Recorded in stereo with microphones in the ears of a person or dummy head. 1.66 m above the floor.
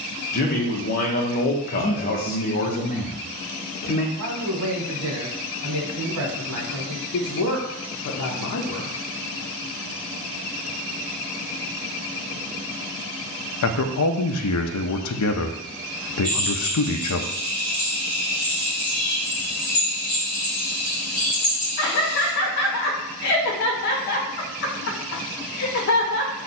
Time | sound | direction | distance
0.3 | a man speaking | 45° left (ahead or behind) | 0.9 m
1.8 | a man speaking | 35° left (ahead or behind) | 0.6 m
4.2 | a man speaking | 80° right | 1.1 m
7.1 | a man speaking | 70° left (ahead or behind) | 0.7 m
13.6 | a man speaking | 75° left (ahead or behind) | 0.5 m
16.2 | a drill | 40° left (ahead or behind) | 1.7 m
21.8 | laughter | 55° left (ahead or behind) | 1.2 m